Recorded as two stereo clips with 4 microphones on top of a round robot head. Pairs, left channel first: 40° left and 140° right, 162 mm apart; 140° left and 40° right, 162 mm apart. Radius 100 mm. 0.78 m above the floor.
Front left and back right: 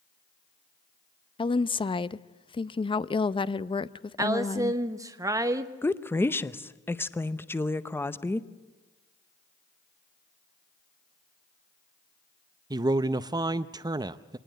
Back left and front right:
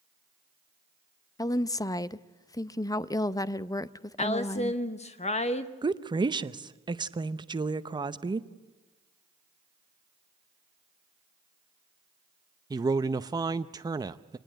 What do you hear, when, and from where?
1.4 s a woman speaking: 80° left, 0.6 m
4.2 s a woman speaking: 160° left, 1.1 m
5.8 s a woman speaking: 25° right, 0.8 m
12.7 s a man speaking: 90° right, 0.5 m